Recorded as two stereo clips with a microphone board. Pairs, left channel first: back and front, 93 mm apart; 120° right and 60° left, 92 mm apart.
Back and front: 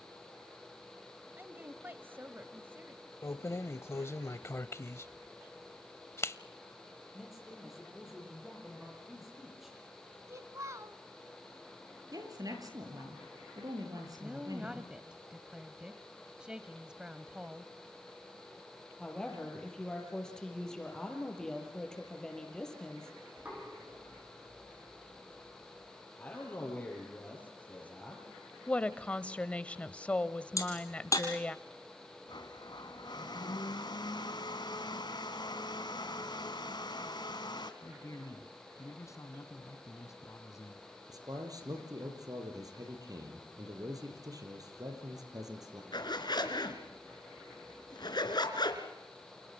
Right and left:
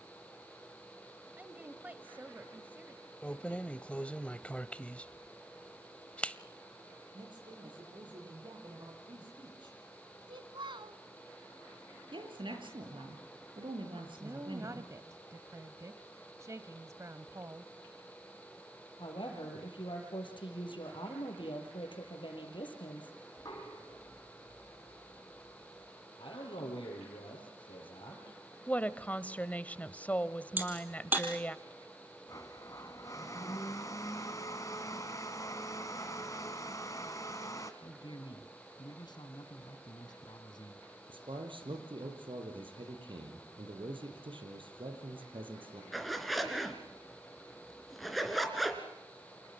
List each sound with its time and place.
1.4 s a woman speaking: 20° left, 1.3 m
3.2 s keys jangling: straight behind, 0.8 m
7.1 s a man speaking: 85° left, 9 m
10.3 s a child speaking: 50° left, 1.5 m
12.1 s a woman speaking: 45° left, 6 m
14.2 s a woman speaking: 75° left, 1.2 m
19.0 s a woman speaking: 95° right, 6.5 m
23.4 s knocking: 70° right, 6.5 m
26.2 s a man speaking: 105° right, 6.5 m
28.7 s a woman speaking: 140° right, 0.9 m
30.6 s a crack: 130° left, 5 m
32.3 s a blender: 165° right, 2 m
37.8 s a man speaking: 135° right, 2.5 m
41.1 s a man speaking: 45° left, 6 m
45.9 s a zipper: 150° left, 3 m